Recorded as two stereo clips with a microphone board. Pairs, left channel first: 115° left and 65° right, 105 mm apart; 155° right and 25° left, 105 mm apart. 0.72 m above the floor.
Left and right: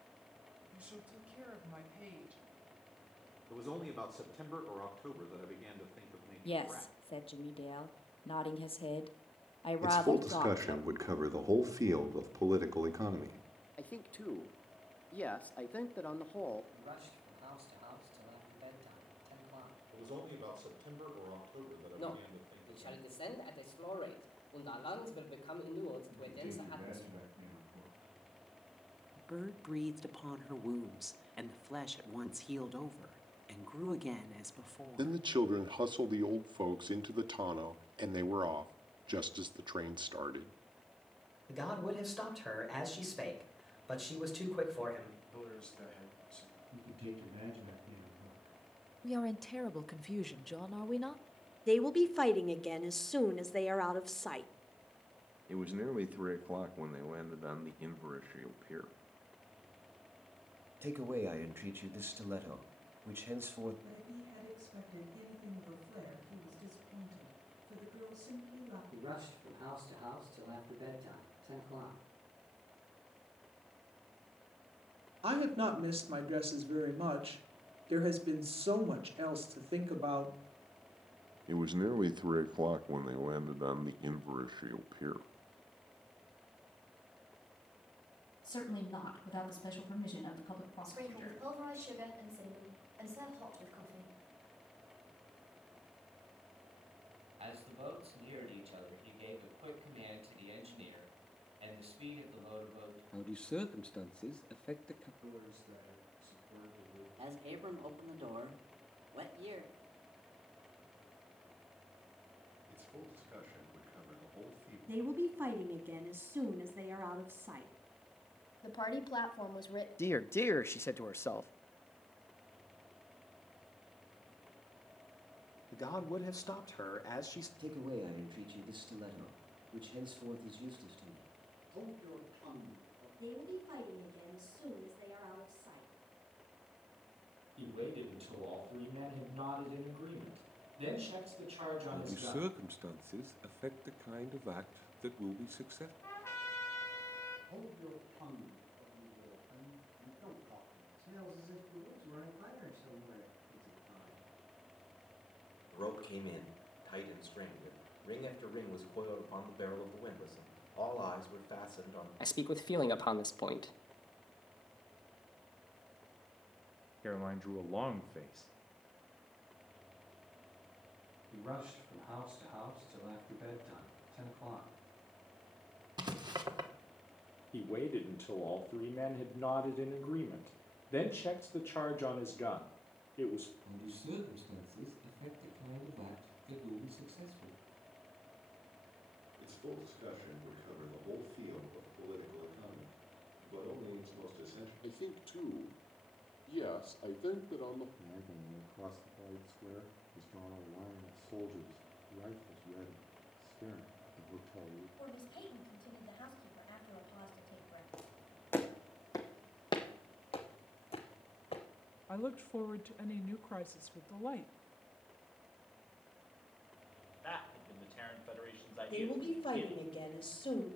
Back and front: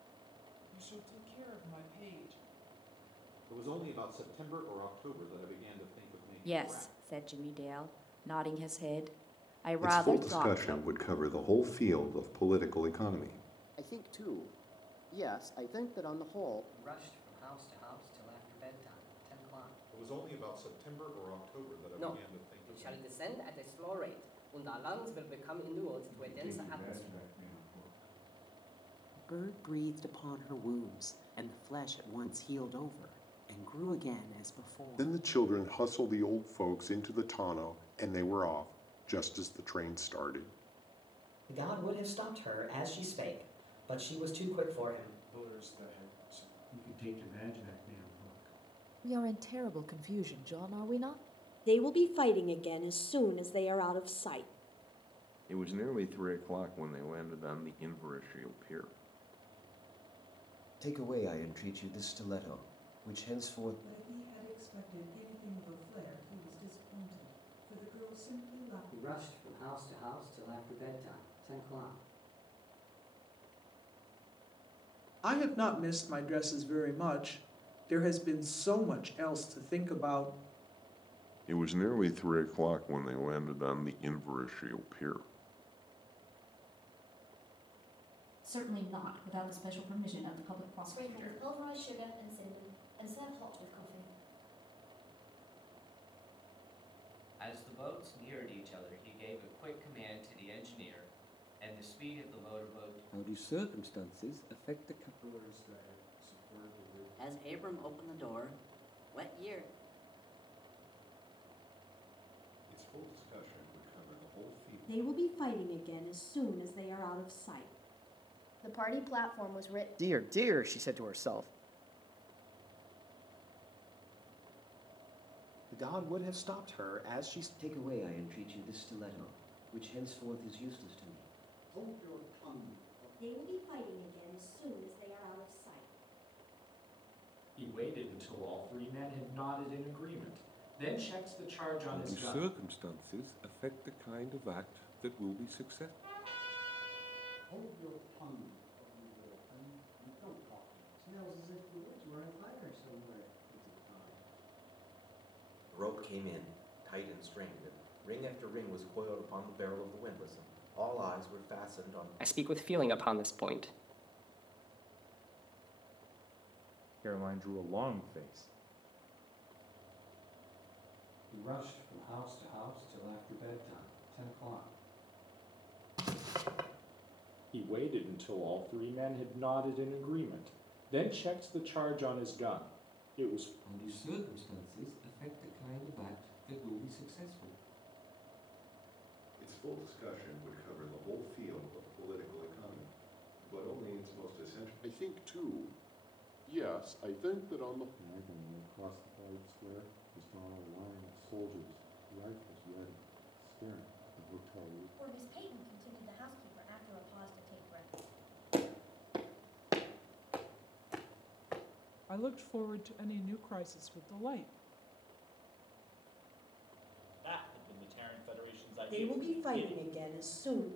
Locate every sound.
0.7 s a woman speaking: 10° left, 3.5 m
3.5 s a man speaking: 25° left, 1.6 m
6.5 s a woman speaking: 110° left, 0.9 m
9.8 s a man speaking: 110° right, 1.1 m
13.8 s a man speaking: straight behind, 0.8 m
16.7 s a man speaking: 55° right, 3 m
19.9 s a man speaking: 70° right, 2.5 m
22.0 s a man speaking: 95° left, 3 m
26.1 s a man speaking: 25° right, 6 m
29.2 s a woman speaking: 155° right, 0.8 m
35.0 s a man speaking: 100° right, 0.8 m
41.5 s a man speaking: 20° left, 3.5 m
45.3 s a man speaking: 30° left, 4 m
46.7 s a man speaking: 65° right, 8 m
49.0 s a woman speaking: 30° left, 0.7 m
51.7 s a woman speaking: 160° right, 0.8 m
55.5 s a man speaking: 20° right, 0.8 m
60.8 s a man speaking: 125° right, 1.3 m
63.8 s a woman speaking: 20° right, 9 m
68.9 s a man speaking: 35° right, 10 m
75.2 s a woman speaking: 65° right, 1.7 m
81.5 s a man speaking: 75° right, 0.6 m
88.4 s a woman speaking: 60° left, 4.5 m
90.8 s a woman speaking: 5° right, 4.5 m
97.4 s a man speaking: 70° right, 4.5 m
103.1 s a man speaking: straight behind, 0.7 m
105.2 s a man speaking: 35° right, 9 m
107.2 s a man speaking: 65° right, 1.7 m
112.7 s a man speaking: 5° left, 3.5 m
114.9 s a woman speaking: 125° right, 1.4 m
118.6 s a woman speaking: 145° left, 1.5 m
120.0 s a man speaking: 65° left, 0.5 m
125.7 s a man speaking: 65° left, 1.2 m
127.6 s a man speaking: 55° right, 1.6 m
131.7 s a man speaking: 25° right, 10 m
133.2 s a woman speaking: 20° right, 8 m
137.6 s a man speaking: 65° right, 9 m
141.9 s a man speaking: 25° right, 0.7 m
146.0 s a trumpet: 50° left, 2.5 m
147.5 s a man speaking: 15° right, 4.5 m
151.0 s a man speaking: 10° right, 7.5 m
155.7 s a man speaking: 75° left, 3 m
162.2 s a man speaking: 100° left, 0.8 m
167.0 s a man speaking: 30° left, 0.8 m
171.3 s a man speaking: 5° left, 5 m
176.0 s writing: 25° right, 1.2 m
177.5 s a man speaking: 50° left, 1.3 m
183.7 s a man speaking: 75° right, 5.5 m
189.4 s a man speaking: 45° right, 9 m
194.8 s a man speaking: 105° left, 1.9 m
198.0 s a man speaking: 30° left, 1.4 m
205.0 s a woman speaking: 75° left, 4 m
207.9 s footsteps: 30° left, 2.5 m; by 211.6 s 120° left, 2.5 m
212.1 s a woman speaking: 175° left, 0.6 m
217.2 s a man speaking: 35° left, 3.5 m
218.9 s a woman speaking: 85° left, 3.5 m